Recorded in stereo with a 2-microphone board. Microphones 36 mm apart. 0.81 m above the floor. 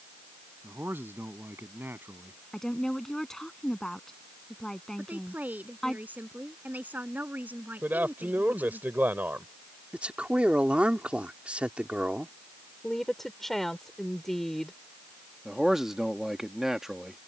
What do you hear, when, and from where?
0.6 s a man speaking: 75° right (ahead or behind)
2.5 s a woman speaking: 10° left (ahead or behind)
5.0 s a woman speaking: 55° right (ahead or behind)
7.8 s a man speaking: 60° right (ahead or behind)
9.9 s a man speaking: 35° right (ahead or behind)
12.8 s a woman speaking: 5° left (ahead or behind)
15.4 s a man speaking: 10° right (ahead or behind)